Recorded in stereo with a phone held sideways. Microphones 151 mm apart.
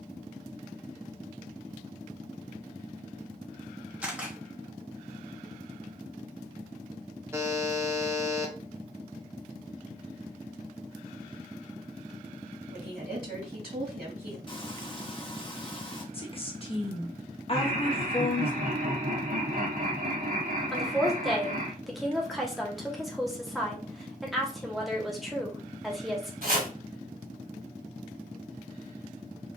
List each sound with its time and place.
4.0 s a camera shutter: 10° right (ahead or behind), 1.0 m
7.3 s a buzzer: 15° right (ahead or behind), 0.9 m
12.7 s a woman speaking: 75° right (ahead or behind), 2 m
14.5 s frying: 35° left (ahead or behind), 1.2 m
16.1 s a woman speaking: 40° left (ahead or behind), 0.8 m
17.5 s laughter: 70° right (ahead or behind), 1.5 m
20.7 s a woman speaking: centre (ahead or behind), 1.2 m
26.4 s chopping: 70° right (ahead or behind), 1.5 m